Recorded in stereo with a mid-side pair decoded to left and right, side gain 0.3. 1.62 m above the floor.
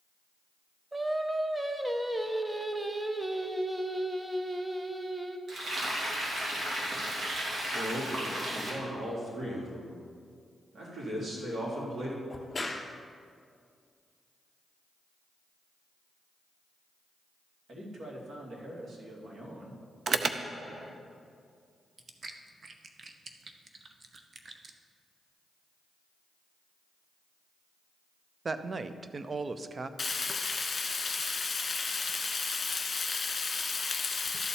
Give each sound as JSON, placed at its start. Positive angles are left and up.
{"t": 0.9, "sound": "singing", "azimuth_deg": -20, "distance_m": 0.9}
{"t": 5.5, "sound": "frying", "azimuth_deg": -55, "distance_m": 2.5}
{"t": 7.7, "sound": "a man speaking", "azimuth_deg": -60, "distance_m": 3.5}
{"t": 12.3, "sound": "a crack", "azimuth_deg": 30, "distance_m": 2.5}
{"t": 17.7, "sound": "a man speaking", "azimuth_deg": -60, "distance_m": 2.5}
{"t": 20.1, "sound": "an alarm", "azimuth_deg": -60, "distance_m": 0.6}
{"t": 22.0, "sound": "chewing", "azimuth_deg": -50, "distance_m": 0.9}
{"t": 28.4, "sound": "a woman speaking", "azimuth_deg": -45, "distance_m": 0.6}
{"t": 30.0, "sound": "frying", "azimuth_deg": 45, "distance_m": 1.3}